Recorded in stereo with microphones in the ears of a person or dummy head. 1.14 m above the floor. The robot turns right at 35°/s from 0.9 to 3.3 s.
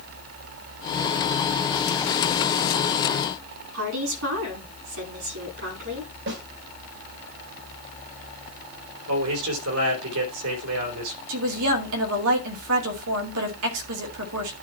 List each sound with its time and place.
3.7 s a woman speaking: 80° right, 9 m
6.3 s a snare drum: 65° right (ahead or behind), 6 m
9.1 s a man speaking: 85° right, 3.5 m
11.3 s a woman speaking: 85° right, 2.5 m